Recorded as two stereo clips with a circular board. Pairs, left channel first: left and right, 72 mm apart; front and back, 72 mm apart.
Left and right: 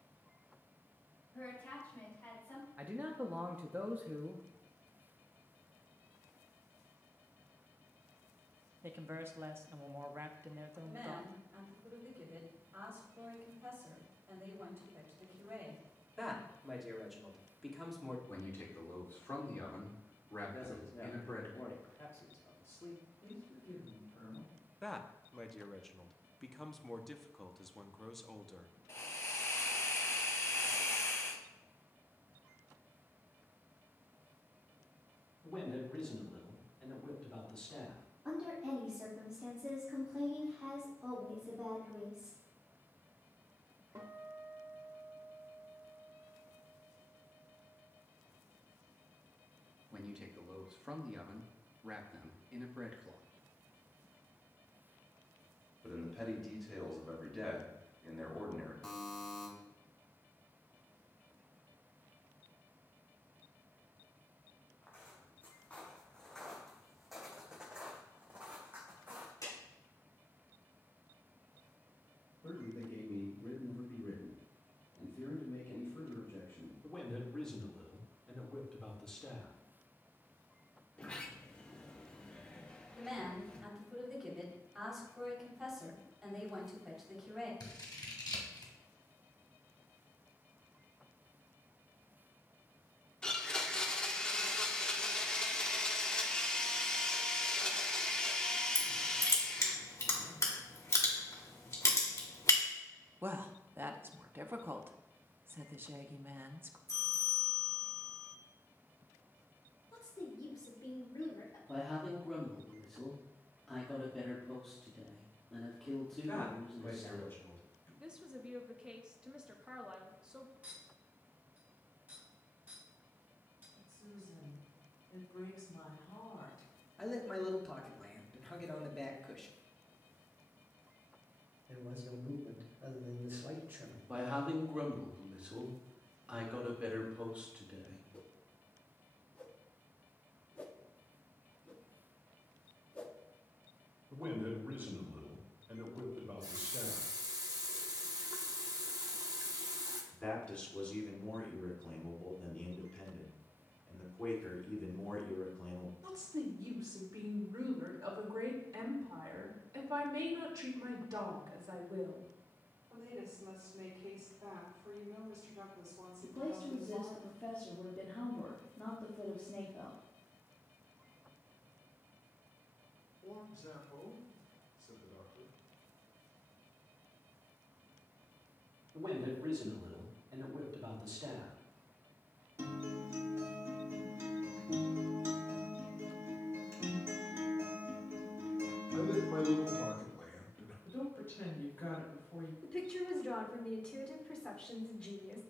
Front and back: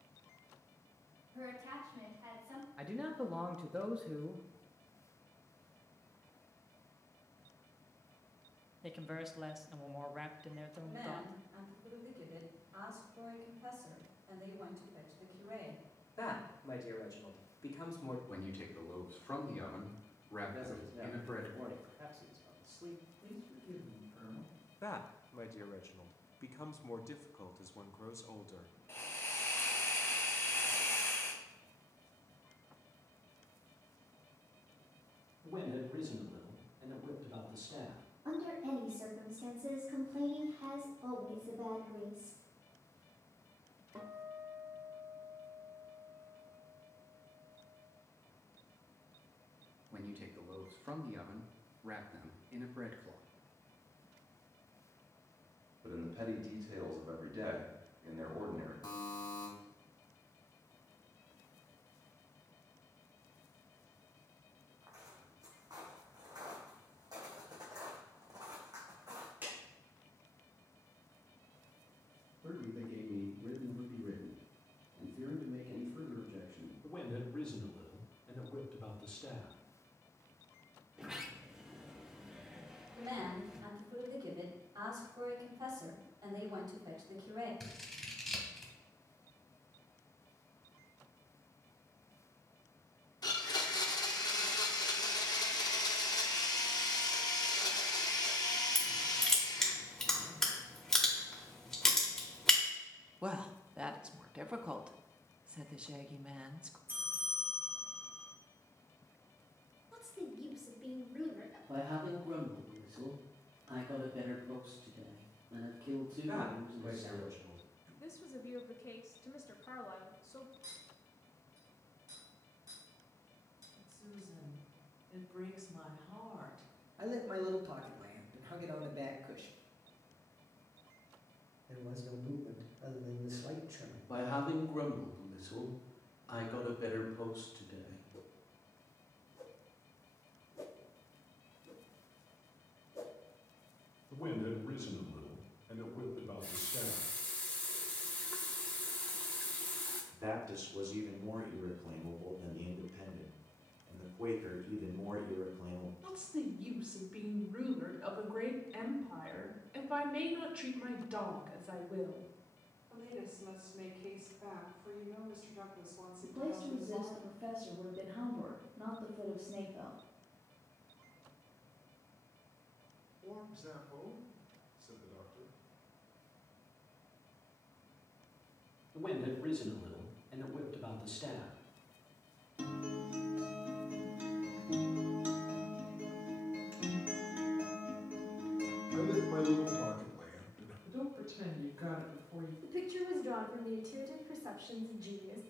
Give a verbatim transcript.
Her attachment had some... I do not belong to those who... They conversed less and were more wrapped in their own thought. The men at the foot of the gibbet asked for a confessor, and they went to fetch the curé. That, my dear Reginald, becomes more... When you take the loaves from the oven, wrap them in a bread. Morning, perhaps he was about to sleep. Please forgive me, Colonel. That, my dear Reginald, becomes more difficult as one grows older. The wind had risen a little, and it whipped about the staff. Under any circumstances, complaining has always a bad grace. When you take the loaves from the oven, wrap them in a breadcloth. But in the petty details of every day, in their ordinary... Thirdly, they gave me written would be written, and fearing to make any further objection, the wind had risen a little, and it whipped about the staff. The man at the foot of the gibbet asked for a confessor, and they went to fetch the curé. Well, that is more difficult, said the Shaggy Man. What's the use of being ruler? By having grumbled a little, I got a better post today, and have killed two birds in the cellar. This was a view of the case to Mister Carlyle, so... Susan, it breaks my heart. I lit my little pocket lamp and hung it on the back cushion. There was no movement other than the slight tremor. By having grumbled a little, I got a better post today. The wind had risen a little, and it whipped about the staff. Baptist was even more irreclaimable than the Independent, and the Quaker even more irreclaimable. What's the use of being ruler of a great empire if I may not treat my dog as I will? Philetus must make haste back, for you know Mister Douglas wants to... The place to resist the professor would have been Hamburg, not the foot of Snakeville. For example, said the doctor. The wind had risen a little, and it whipped about the staff. I lit my little pocket lamp. Don't pretend you've got it before you... The picture was drawn from the intuitive perceptions of genius.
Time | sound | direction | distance
1.3 | a woman speaking | 160° left | 3.5 m
2.8 | a man speaking | 120° right | 0.6 m
8.8 | a man speaking | 95° right | 0.6 m
10.8 | a woman speaking | 140° right | 3 m
16.2 | a man speaking | straight ahead | 1.6 m
18.3 | a man speaking | 50° left | 2 m
20.5 | a man speaking | 140° left | 1.1 m
23.2 | a man speaking | 95° left | 3 m
24.8 | a man speaking | 10° left | 0.6 m
28.9 | a hiss | 50° left | 0.9 m
35.4 | a man speaking | 170° left | 3.5 m
38.2 | a woman speaking | 160° right | 1.7 m
44.0 | a guitar | 130° right | 1.0 m
49.9 | a man speaking | 155° right | 0.9 m
55.8 | a man speaking | straight behind | 2.5 m
58.8 | a buzzer | 10° left | 1.7 m
64.8 | footsteps | 150° left | 2.5 m
69.4 | a clap | 120° left | 4.5 m
72.4 | a man speaking | 140° left | 3 m
76.8 | a man speaking | 40° left | 1.2 m
81.0 | a sliding door | 115° left | 0.8 m
83.0 | a woman speaking | 175° right | 3 m
87.6 | scissors | 90° left | 1.6 m
93.2 | a blender | 15° left | 0.8 m
98.8 | crushing | 80° left | 1.8 m
103.2 | a woman speaking | 115° right | 0.6 m
106.9 | a bell | 120° left | 3 m
109.9 | a woman speaking | 95° left | 2.5 m
111.7 | a man speaking | 175° left | 1.4 m
116.3 | a man speaking | 145° left | 3.5 m
118.0 | a woman speaking | 15° right | 1.0 m
120.6 | a clink | 155° right | 4 m
123.8 | a woman speaking | 100° left | 3.5 m
127.0 | a man speaking | 175° left | 1.1 m
131.7 | a man speaking | 145° right | 2.5 m
134.1 | a man speaking | 20° right | 1.7 m
138.1 | a whoosh | 25° left | 0.7 m
144.1 | a man speaking | 30° right | 2 m
146.2 | a running tap | 65° right | 0.9 m
150.1 | a man speaking | 160° left | 1.8 m
156.0 | a woman speaking | 110° right | 2.0 m
162.9 | a woman speaking | 115° right | 2.5 m
166.2 | a woman speaking | 145° left | 1.4 m
173.2 | a man speaking | 110° left | 2.5 m
178.9 | a man speaking | 75° right | 2 m
182.6 | a guitar | 120° right | 1.5 m
188.9 | a man speaking | 60° left | 0.9 m
190.8 | a woman speaking | 150° left | 4 m
192.6 | a woman speaking | 165° left | 2 m